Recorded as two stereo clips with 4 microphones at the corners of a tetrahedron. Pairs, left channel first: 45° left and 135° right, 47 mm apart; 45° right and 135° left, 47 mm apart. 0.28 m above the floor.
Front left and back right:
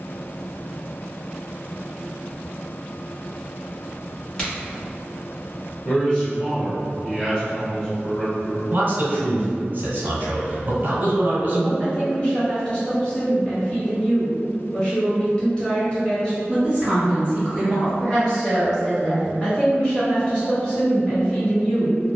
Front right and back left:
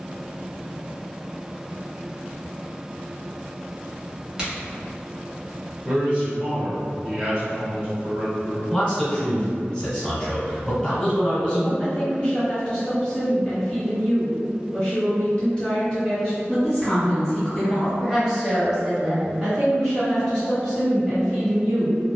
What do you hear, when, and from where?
4.4 s a crack: 80° left, 1.3 m
5.8 s a man speaking: 90° left, 1.3 m
8.7 s a man speaking: 110° right, 1.3 m
11.8 s a woman speaking: straight ahead, 1.1 m
16.5 s a woman speaking: 100° right, 1.7 m
18.0 s a woman speaking: 75° left, 0.9 m
19.4 s a woman speaking: 25° left, 1.6 m